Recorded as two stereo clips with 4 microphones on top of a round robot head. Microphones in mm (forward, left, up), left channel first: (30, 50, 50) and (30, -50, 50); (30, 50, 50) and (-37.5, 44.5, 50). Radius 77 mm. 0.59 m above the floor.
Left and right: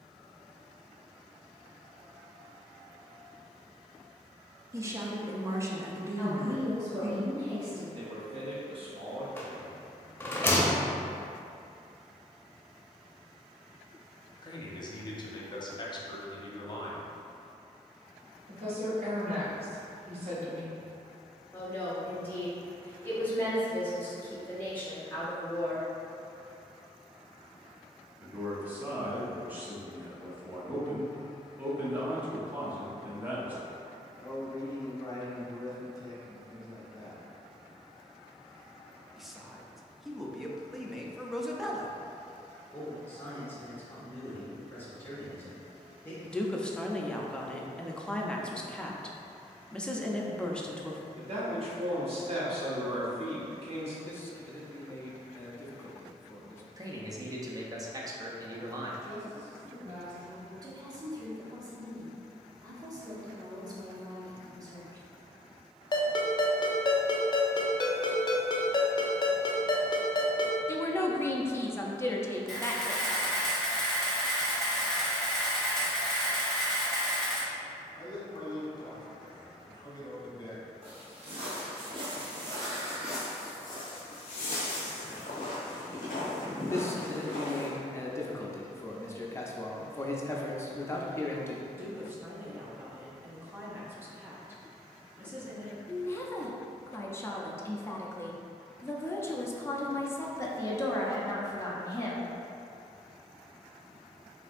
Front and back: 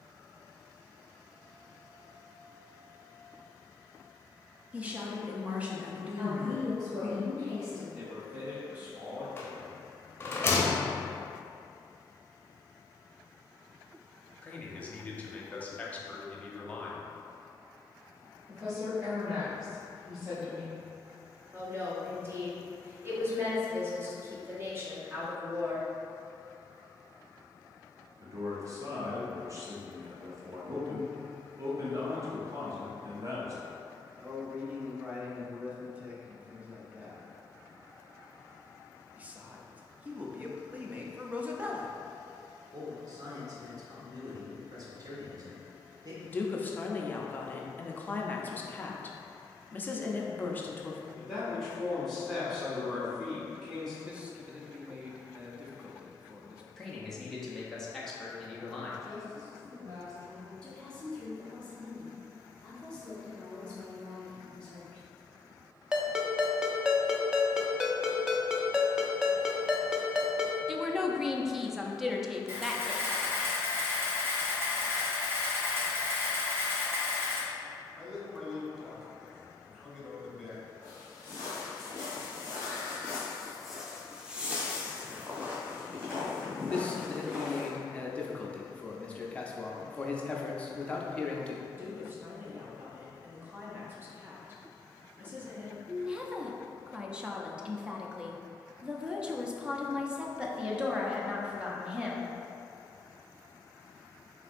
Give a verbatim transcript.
He shouted in Martian at the Our wheels were even hasted. They were fitted with smaller. Training is needed to make us expert in either line. Professor Aronnax, he said to me. Oh no, indeed. It was men's business to keep the nation out of war. The door at the side, which Sylvia had left wide open, opened onto a closet, and that was it. Oh, reading, writing, and arithmetic, and things like that. Besides, he will be a playmate for Rosabella. Old science meant continuity with Presbyterianism. The Duke of Starleyyow got in, and the climax was capped. Missus Innet burst into a... That which formed steps under our feet became specifically made uh, difficult for us. Training is needed to make us expert in either line. To passing through the possibility, Apple slipped a rose while writing research. There were no green peas on the dinner table that day. For his efforts without appearing to... Duke of Starleyyow got it, and the climax was capped. Missus Innet... Never! Cried Charlotte emphatically. The Virgil was part of my set, but Theodora had not forgotten him.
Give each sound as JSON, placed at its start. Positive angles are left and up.
{"t": 4.7, "sound": "a woman speaking", "azimuth_deg": -125, "distance_m": 0.7}
{"t": 6.2, "sound": "a woman speaking", "azimuth_deg": -155, "distance_m": 1.4}
{"t": 8.0, "sound": "a man speaking", "azimuth_deg": -110, "distance_m": 1.6}
{"t": 9.4, "sound": "a rattle", "azimuth_deg": 35, "distance_m": 0.9}
{"t": 14.4, "sound": "a man speaking", "azimuth_deg": 70, "distance_m": 0.9}
{"t": 18.5, "sound": "a woman speaking", "azimuth_deg": -90, "distance_m": 1.6}
{"t": 21.5, "sound": "a woman speaking", "azimuth_deg": 150, "distance_m": 1.4}
{"t": 28.2, "sound": "a man speaking", "azimuth_deg": -160, "distance_m": 1.1}
{"t": 34.2, "sound": "a man speaking", "azimuth_deg": 125, "distance_m": 1.1}
{"t": 39.2, "sound": "a man speaking", "azimuth_deg": -175, "distance_m": 0.6}
{"t": 42.7, "sound": "a man speaking", "azimuth_deg": 160, "distance_m": 1.4}
{"t": 46.2, "sound": "a woman speaking", "azimuth_deg": 20, "distance_m": 0.6}
{"t": 51.1, "sound": "a man speaking", "azimuth_deg": -80, "distance_m": 1.7}
{"t": 54.0, "sound": "a man speaking", "azimuth_deg": 130, "distance_m": 0.7}
{"t": 56.8, "sound": "a man speaking", "azimuth_deg": -75, "distance_m": 0.6}
{"t": 59.0, "sound": "a woman speaking", "azimuth_deg": -150, "distance_m": 1.9}
{"t": 60.6, "sound": "a woman speaking", "azimuth_deg": -65, "distance_m": 1.4}
{"t": 65.9, "sound": "a ringtone", "azimuth_deg": 105, "distance_m": 0.7}
{"t": 70.7, "sound": "a woman speaking", "azimuth_deg": 105, "distance_m": 0.6}
{"t": 72.5, "sound": "a camera shutter", "azimuth_deg": 175, "distance_m": 1.2}
{"t": 78.0, "sound": "a man speaking", "azimuth_deg": 100, "distance_m": 1.5}
{"t": 80.8, "sound": "footsteps", "azimuth_deg": -55, "distance_m": 1.6}
{"t": 86.7, "sound": "a man speaking", "azimuth_deg": 60, "distance_m": 0.6}
{"t": 91.7, "sound": "a woman speaking", "azimuth_deg": -145, "distance_m": 1.0}
{"t": 95.9, "sound": "a woman speaking", "azimuth_deg": 120, "distance_m": 0.6}
{"t": 100.4, "sound": "a woman speaking", "azimuth_deg": 120, "distance_m": 0.8}